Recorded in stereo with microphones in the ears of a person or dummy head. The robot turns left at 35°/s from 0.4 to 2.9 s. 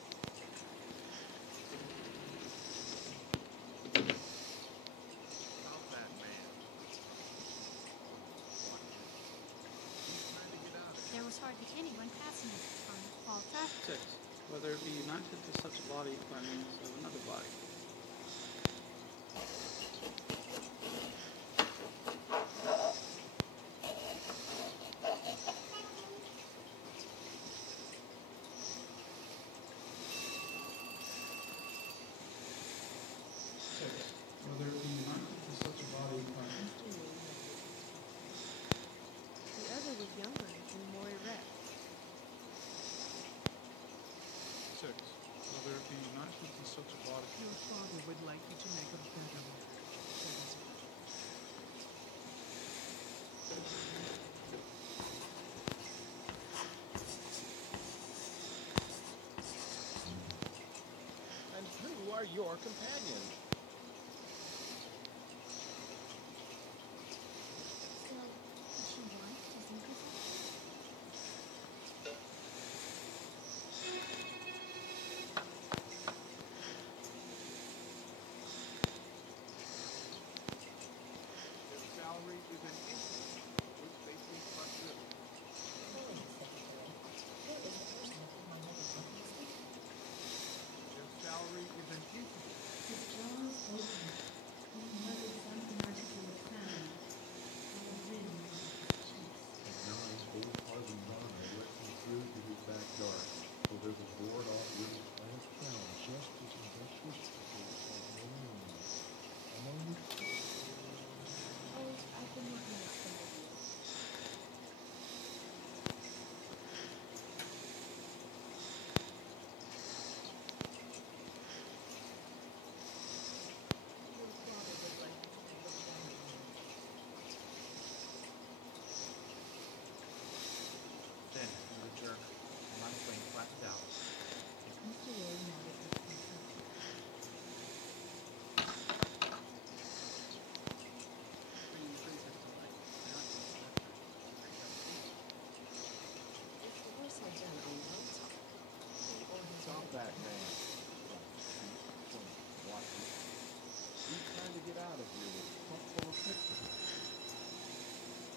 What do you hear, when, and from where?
1.7 s a sliding door: 45° left (ahead or behind), 0.5 m; by 4.2 s 35° left (ahead or behind), 0.5 m
5.5 s a man speaking: 75° right (ahead or behind), 0.9 m
11.1 s a woman speaking: 70° left (ahead or behind), 0.8 m
13.8 s a man speaking: 10° left (ahead or behind), 1.7 m
19.4 s chopping: 15° left (ahead or behind), 0.8 m
25.7 s a child speaking: 15° right (ahead or behind), 7 m
30.1 s a phone ringing: 45° right (ahead or behind), 1.2 m
33.7 s a man speaking: 60° left (ahead or behind), 6 m
36.6 s a woman speaking: 25° left (ahead or behind), 1.7 m
39.6 s a woman speaking: 10° left (ahead or behind), 0.5 m
44.8 s a man speaking: 70° left (ahead or behind), 0.8 m
47.4 s a woman speaking: 70° right (ahead or behind), 0.7 m
53.5 s a sliding door: 70° left (ahead or behind), 3 m
55.0 s writing: 80° left, 4 m
60.0 s breathing: 10° right (ahead or behind), 9.5 m
61.5 s a man speaking: 25° right (ahead or behind), 0.6 m
68.0 s a woman speaking: 65° right (ahead or behind), 1.4 m
72.0 s a cowbell: centre (ahead or behind), 2 m
73.8 s a violin: 45° right (ahead or behind), 0.6 m
75.4 s knocking: 20° right (ahead or behind), 0.8 m
81.7 s a man speaking: 15° left (ahead or behind), 1.6 m
85.8 s a woman speaking: 35° right (ahead or behind), 4 m
91.0 s a man speaking: 20° left (ahead or behind), 0.9 m
92.9 s a woman speaking: 5° left (ahead or behind), 8 m
99.7 s a man speaking: 90° left, 5.5 m
105.2 s a man speaking: 40° right (ahead or behind), 2.5 m
110.0 s a microwave: 5° left (ahead or behind), 0.8 m
111.7 s a woman speaking: 25° right (ahead or behind), 2 m
117.4 s a clap: 15° left (ahead or behind), 3 m
124.2 s a woman speaking: 55° right (ahead or behind), 2.5 m
131.3 s a man speaking: 80° left, 2.5 m
134.8 s a woman speaking: 10° left (ahead or behind), 0.6 m
138.6 s knocking: 35° left (ahead or behind), 9.5 m
141.7 s a man speaking: 85° right, 2 m
146.6 s a woman speaking: 85° left, 4 m
149.6 s a man speaking: 20° right (ahead or behind), 1.1 m
156.1 s a bell: 20° right (ahead or behind), 1.1 m